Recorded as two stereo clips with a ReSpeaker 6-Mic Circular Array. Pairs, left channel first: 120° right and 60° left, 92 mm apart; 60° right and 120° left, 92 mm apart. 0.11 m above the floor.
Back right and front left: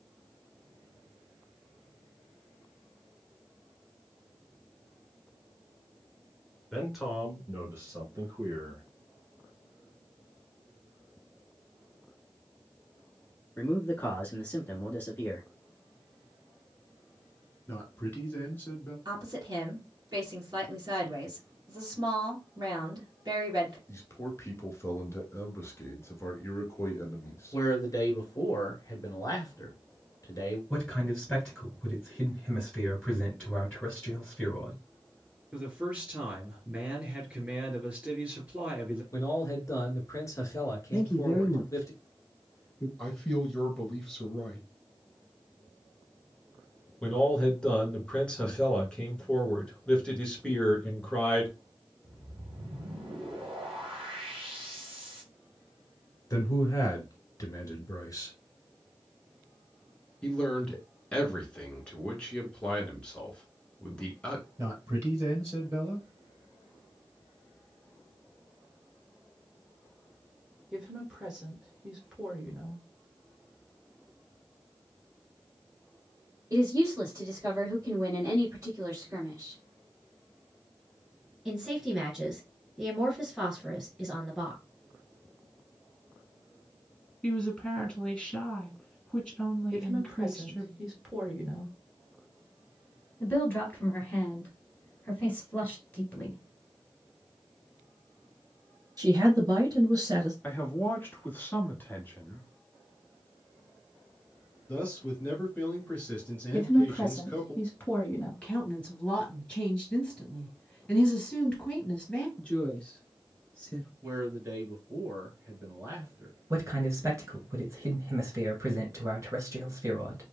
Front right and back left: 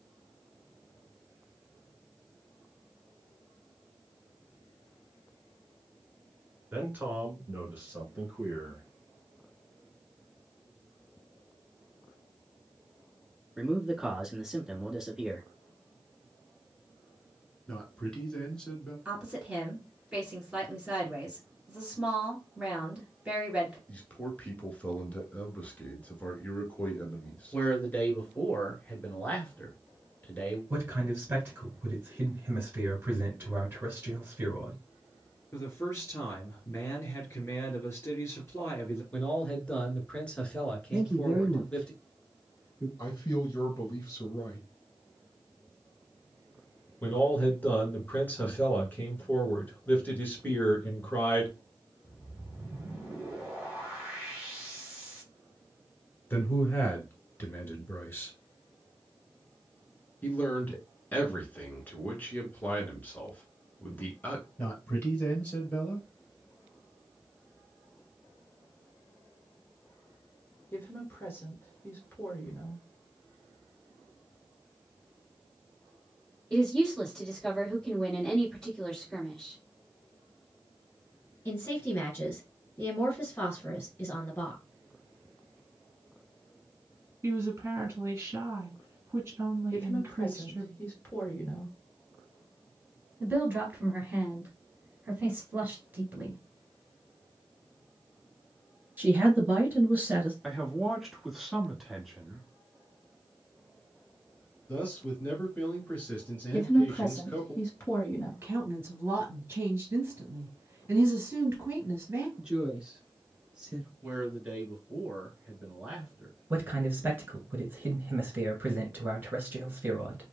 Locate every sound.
6.7 s a man speaking: 165° left, 1.4 m; by 8.8 s 50° left, 1.9 m
13.6 s a man speaking: 160° right, 1.1 m
17.7 s a man speaking: 130° right, 1.3 m
19.1 s a woman speaking: 45° left, 2.5 m
23.9 s a man speaking: 115° right, 1.1 m
27.5 s a man speaking: 120° right, 1.3 m
30.7 s a man speaking: 160° left, 1.9 m
35.5 s a man speaking: 10° right, 2.5 m
39.1 s a man speaking: 130° right, 1.2 m
40.9 s a man speaking: 165° right, 1.8 m
43.0 s a man speaking: 35° right, 1.3 m
47.0 s a man speaking: 65° right, 1.3 m
52.0 s a whoosh: 35° left, 1.9 m
56.3 s a man speaking: 110° right, 1.6 m
60.2 s a man speaking: 65° right, 1.1 m
64.6 s a man speaking: 10° left, 2 m
70.7 s a woman speaking: 15° right, 1.2 m
76.5 s a woman speaking: 20° left, 1.9 m
81.5 s a woman speaking: 20° right, 1.7 m
87.2 s a woman speaking: 165° left, 2.0 m
89.7 s a woman speaking: 20° right, 1.5 m
93.2 s a woman speaking: 175° left, 1.7 m
99.0 s a woman speaking: 60° left, 1.6 m
100.4 s a man speaking: 155° right, 1.1 m
104.7 s a man speaking: 90° right, 1.7 m
106.5 s a woman speaking: 70° right, 1.7 m
108.4 s a woman speaking: 165° left, 1.7 m
112.4 s a woman speaking: 175° right, 1.5 m
114.0 s a man speaking: 45° left, 1.8 m
116.5 s a man speaking: 75° left, 1.4 m